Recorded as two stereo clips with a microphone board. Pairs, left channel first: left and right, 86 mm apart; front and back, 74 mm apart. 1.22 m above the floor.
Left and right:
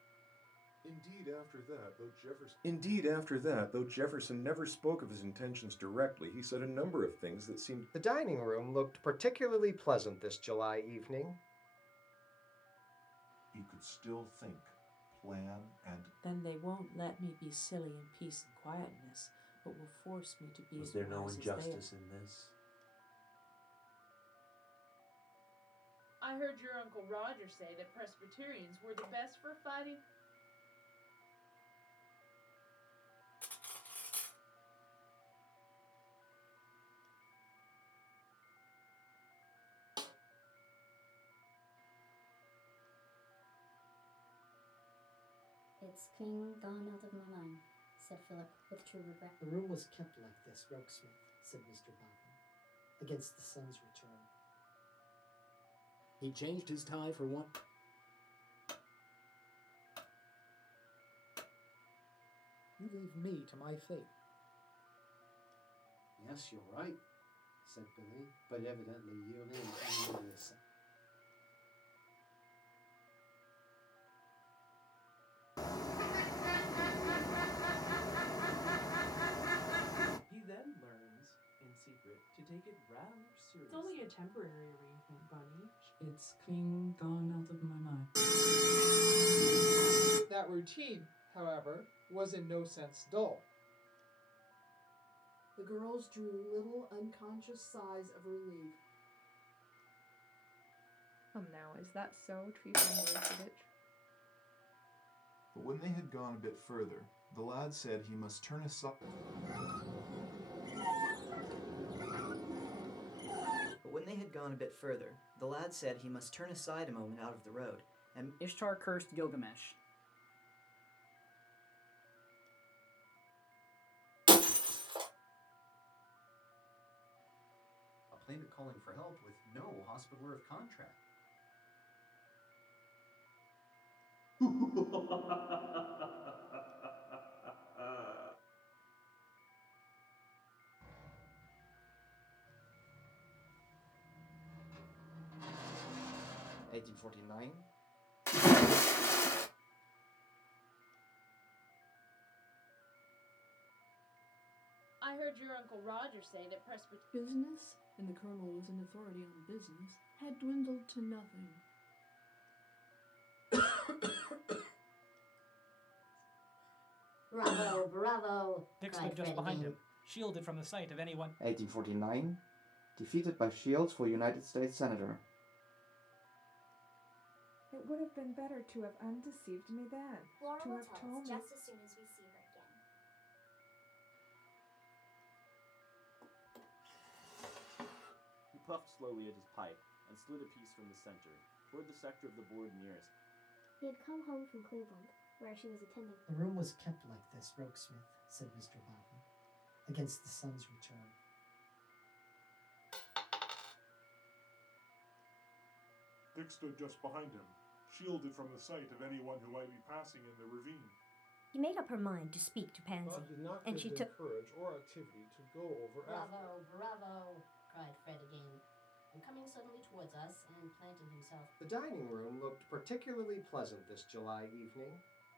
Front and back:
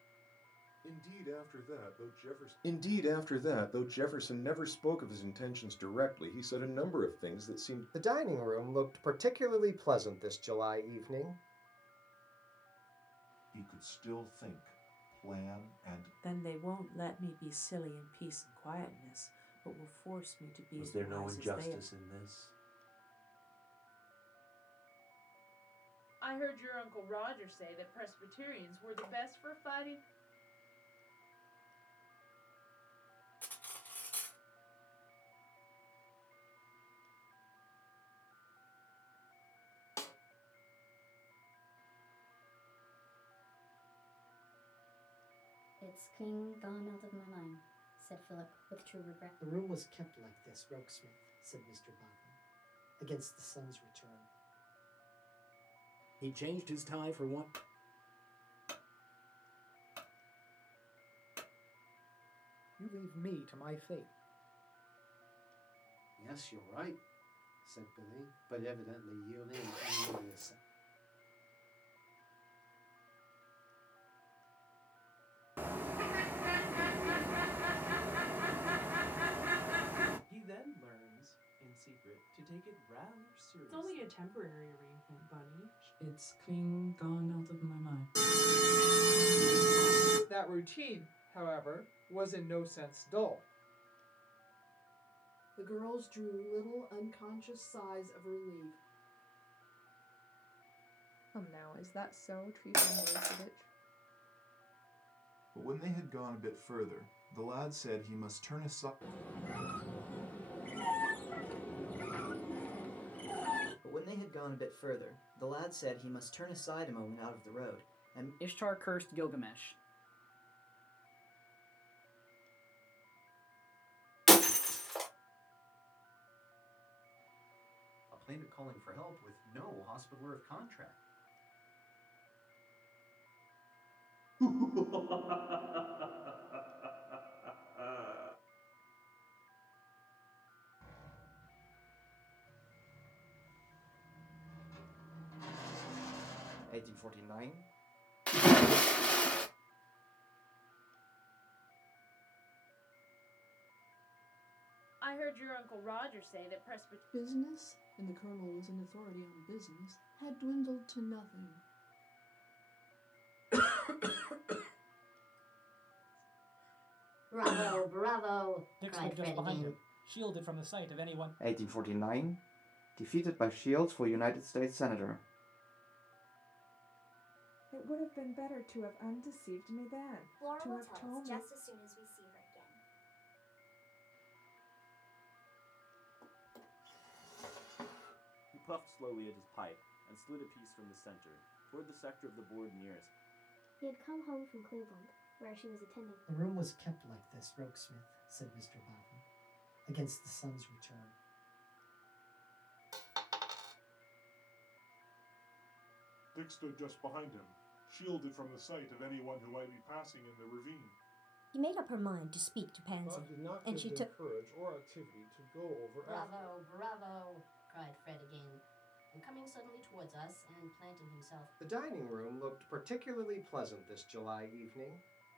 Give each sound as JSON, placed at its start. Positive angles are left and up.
{"t": 0.8, "sound": "a man speaking", "azimuth_deg": -45, "distance_m": 1.4}
{"t": 2.6, "sound": "a man speaking", "azimuth_deg": -35, "distance_m": 0.7}
{"t": 7.9, "sound": "a man speaking", "azimuth_deg": 170, "distance_m": 0.6}
{"t": 13.5, "sound": "a man speaking", "azimuth_deg": -30, "distance_m": 1.6}
{"t": 16.2, "sound": "a woman speaking", "azimuth_deg": 60, "distance_m": 0.7}
{"t": 20.8, "sound": "a man speaking", "azimuth_deg": 115, "distance_m": 1.8}
{"t": 26.2, "sound": "a woman speaking", "azimuth_deg": -50, "distance_m": 1.3}
{"t": 29.0, "sound": "a splash", "azimuth_deg": -45, "distance_m": 2.0}
{"t": 33.4, "sound": "cutlery clinking", "azimuth_deg": 40, "distance_m": 0.5}
{"t": 40.0, "sound": "a snare drum", "azimuth_deg": -55, "distance_m": 0.6}
{"t": 45.8, "sound": "a woman speaking", "azimuth_deg": -75, "distance_m": 1.6}
{"t": 49.4, "sound": "a man speaking", "azimuth_deg": 95, "distance_m": 2.0}
{"t": 56.2, "sound": "a man speaking", "azimuth_deg": 125, "distance_m": 0.7}
{"t": 57.5, "sound": "a clunk", "azimuth_deg": 125, "distance_m": 1.9}
{"t": 62.8, "sound": "a man speaking", "azimuth_deg": 70, "distance_m": 0.5}
{"t": 66.2, "sound": "a man speaking", "azimuth_deg": 85, "distance_m": 1.3}
{"t": 69.5, "sound": "a zipper", "azimuth_deg": 105, "distance_m": 1.4}
{"t": 75.6, "sound": "a bird", "azimuth_deg": 120, "distance_m": 0.5}
{"t": 80.3, "sound": "a woman speaking", "azimuth_deg": 90, "distance_m": 1.9}
{"t": 83.7, "sound": "a woman speaking", "azimuth_deg": 100, "distance_m": 2.0}
{"t": 86.0, "sound": "a woman speaking", "azimuth_deg": 85, "distance_m": 2.0}
{"t": 88.2, "sound": "an alarm", "azimuth_deg": -40, "distance_m": 2.5}
{"t": 90.3, "sound": "a woman speaking", "azimuth_deg": -65, "distance_m": 1.0}
{"t": 95.6, "sound": "a woman speaking", "azimuth_deg": -65, "distance_m": 1.5}
{"t": 101.3, "sound": "a woman speaking", "azimuth_deg": -20, "distance_m": 0.7}
{"t": 102.7, "sound": "breaking glass", "azimuth_deg": 145, "distance_m": 1.0}
{"t": 105.5, "sound": "a man speaking", "azimuth_deg": 135, "distance_m": 1.3}
{"t": 109.0, "sound": "a squeak", "azimuth_deg": -65, "distance_m": 0.7}
{"t": 113.8, "sound": "a man speaking", "azimuth_deg": 0, "distance_m": 1.1}
{"t": 118.4, "sound": "a man speaking", "azimuth_deg": 50, "distance_m": 0.5}
{"t": 124.3, "sound": "breaking glass", "azimuth_deg": -90, "distance_m": 0.6}
{"t": 128.1, "sound": "a man speaking", "azimuth_deg": 115, "distance_m": 2.0}
{"t": 134.4, "sound": "laughter", "azimuth_deg": 125, "distance_m": 1.9}
{"t": 140.8, "sound": "a sliding door", "azimuth_deg": -35, "distance_m": 1.7}
{"t": 146.7, "sound": "a man speaking", "azimuth_deg": 120, "distance_m": 1.0}
{"t": 148.3, "sound": "a splash", "azimuth_deg": 60, "distance_m": 0.9}
{"t": 155.0, "sound": "a woman speaking", "azimuth_deg": -60, "distance_m": 0.7}
{"t": 157.1, "sound": "a woman speaking", "azimuth_deg": 25, "distance_m": 0.8}
{"t": 163.5, "sound": "a cough", "azimuth_deg": 70, "distance_m": 1.2}
{"t": 167.3, "sound": "a woman speaking", "azimuth_deg": 100, "distance_m": 2.5}
{"t": 168.8, "sound": "a man speaking", "azimuth_deg": -175, "distance_m": 0.6}
{"t": 171.4, "sound": "a man speaking", "azimuth_deg": -65, "distance_m": 0.5}
{"t": 177.7, "sound": "a woman speaking", "azimuth_deg": -30, "distance_m": 0.7}
{"t": 180.4, "sound": "a woman speaking", "azimuth_deg": -45, "distance_m": 1.9}
{"t": 186.2, "sound": "a drawer", "azimuth_deg": -5, "distance_m": 1.4}
{"t": 188.5, "sound": "a man speaking", "azimuth_deg": -50, "distance_m": 0.5}
{"t": 193.8, "sound": "a woman speaking", "azimuth_deg": 75, "distance_m": 0.9}
{"t": 196.3, "sound": "a man speaking", "azimuth_deg": -40, "distance_m": 2.0}
{"t": 202.9, "sound": "a dropped coin", "azimuth_deg": 165, "distance_m": 0.7}
{"t": 206.3, "sound": "a man speaking", "azimuth_deg": -35, "distance_m": 1.0}
{"t": 211.5, "sound": "a woman speaking", "azimuth_deg": -165, "distance_m": 0.5}
{"t": 213.1, "sound": "a man speaking", "azimuth_deg": 145, "distance_m": 0.7}
{"t": 216.0, "sound": "a woman speaking", "azimuth_deg": 90, "distance_m": 2.5}
{"t": 221.6, "sound": "a man speaking", "azimuth_deg": 100, "distance_m": 1.2}